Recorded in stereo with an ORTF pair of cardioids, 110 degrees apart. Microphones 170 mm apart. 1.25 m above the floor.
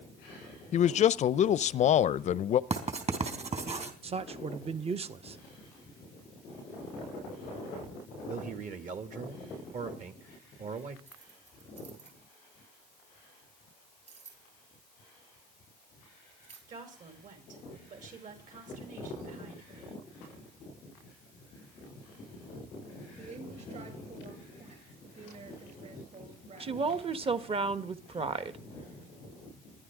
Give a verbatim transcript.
He was just a little smaller than Wil... Such would have been useless. Will he read a yellow journal, or a pink, or a white? Jocelyn went, but she left consternation behind her. The English tried to pull up points. The Americans ran both round. She walled herself round with pride.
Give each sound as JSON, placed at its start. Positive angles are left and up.
{"t": 0.7, "sound": "a man speaking", "azimuth_deg": 45, "distance_m": 0.6}
{"t": 2.7, "sound": "writing", "azimuth_deg": -40, "distance_m": 3.5}
{"t": 4.0, "sound": "a man speaking", "azimuth_deg": -40, "distance_m": 1.1}
{"t": 8.2, "sound": "a man speaking", "azimuth_deg": -50, "distance_m": 2.5}
{"t": 11.1, "sound": "keys jangling", "azimuth_deg": -45, "distance_m": 6.5}
{"t": 16.7, "sound": "a woman speaking", "azimuth_deg": -55, "distance_m": 5.5}
{"t": 23.2, "sound": "a woman speaking", "azimuth_deg": -45, "distance_m": 7.5}
{"t": 26.6, "sound": "a woman speaking", "azimuth_deg": -35, "distance_m": 1.3}